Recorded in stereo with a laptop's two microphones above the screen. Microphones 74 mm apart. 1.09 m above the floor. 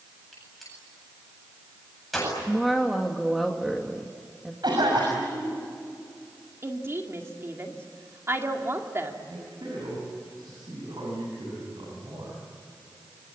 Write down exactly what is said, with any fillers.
Tomorrow I'll go out early and look for them. Indeed, Miss Stevens, I don't want them. Me too. To see how you could learn more.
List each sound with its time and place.
0.3 s a gunshot: centre (ahead or behind), 8.5 m
2.5 s a woman speaking: 5° right (ahead or behind), 2 m
4.6 s a cough: 75° right (ahead or behind), 6 m
6.6 s a woman speaking: 35° right (ahead or behind), 2.0 m
9.3 s a man speaking: 70° right (ahead or behind), 7 m